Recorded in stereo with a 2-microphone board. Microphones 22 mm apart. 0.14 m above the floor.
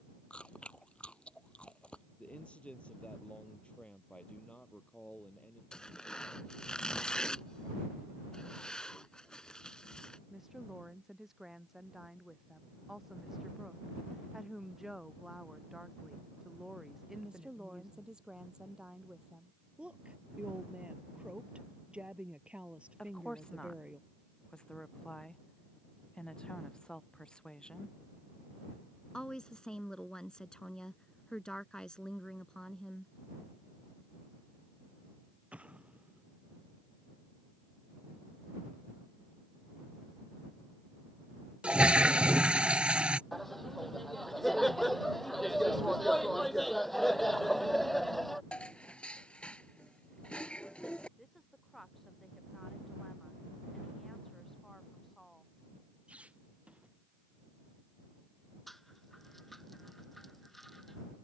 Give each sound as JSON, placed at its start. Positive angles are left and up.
{"t": 0.3, "sound": "chewing", "side_deg": 60}
{"t": 2.2, "sound": "a man speaking", "side_deg": 70}
{"t": 5.7, "sound": "tearing paper", "side_deg": 40}
{"t": 10.3, "sound": "a woman speaking", "side_deg": -20}
{"t": 17.2, "sound": "a woman speaking", "side_deg": -35}
{"t": 19.8, "sound": "a woman speaking", "side_deg": -60}
{"t": 23.0, "sound": "a woman speaking", "side_deg": 40}
{"t": 29.1, "sound": "a woman speaking", "side_deg": 40}
{"t": 35.5, "sound": "an explosion", "side_deg": -80}
{"t": 41.6, "sound": "a toilet flushing", "side_deg": -60}
{"t": 43.3, "sound": "laughter", "side_deg": 10}
{"t": 48.5, "sound": "dishes clattering", "side_deg": 60}
{"t": 51.2, "sound": "a woman speaking", "side_deg": 10}
{"t": 56.1, "sound": "a squeak", "side_deg": -85}
{"t": 58.7, "sound": "a rattle", "side_deg": 5}